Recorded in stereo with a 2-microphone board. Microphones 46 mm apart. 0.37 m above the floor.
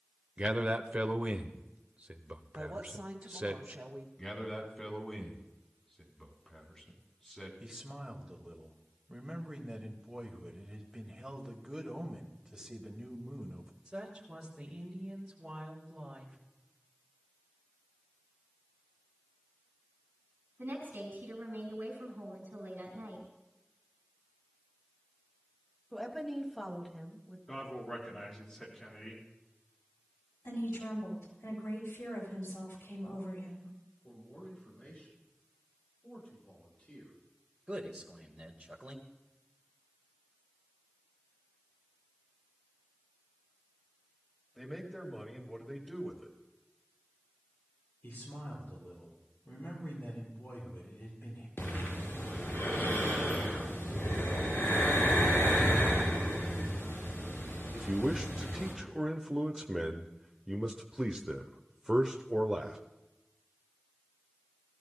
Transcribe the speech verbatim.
Gather that fellow in, said Buck Patterson. By what sign tomorrow said, shall we? Gather that fellow in, said Buck Patterson. Said, he smiled a little, remembering that in boyhood it had been held a good omen to see the new moon over. Such was the Indian's wild life. The next day, Tito remained away from home until late at night. So Eponine followed him with... God will recognize it, said Kennedy. Then he trembled, and a great fear of himself came over him. For more information, or to volunteer. Good, exclaimed Ned, chuckling. They make their money, and what do they do with it? He smiled a little, remembering that in boyhood it had been... If you wish to teach or influence men, you must please them, first or last.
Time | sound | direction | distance
0.4 | a man speaking | 30° right (ahead or behind) | 0.9 m
2.5 | a woman speaking | 40° right (ahead or behind) | 1.8 m
4.2 | a man speaking | 10° left (ahead or behind) | 3.5 m
7.6 | a man speaking | 15° right (ahead or behind) | 1.8 m
13.8 | a woman speaking | 20° right (ahead or behind) | 6 m
20.6 | a woman speaking | 55° right (ahead or behind) | 4.5 m
25.9 | a woman speaking | 5° left (ahead or behind) | 2 m
27.5 | a man speaking | 20° left (ahead or behind) | 4.5 m
30.4 | a woman speaking | 80° left | 7 m
34.0 | a man speaking | 30° left (ahead or behind) | 8.5 m
37.7 | a man speaking | 30° right (ahead or behind) | 1.6 m
44.6 | a man speaking | centre (ahead or behind) | 1.8 m
48.0 | a man speaking | 55° left (ahead or behind) | 7 m
51.6 | breathing | 70° left (ahead or behind) | 7.5 m
57.7 | a man speaking | 15° right (ahead or behind) | 0.8 m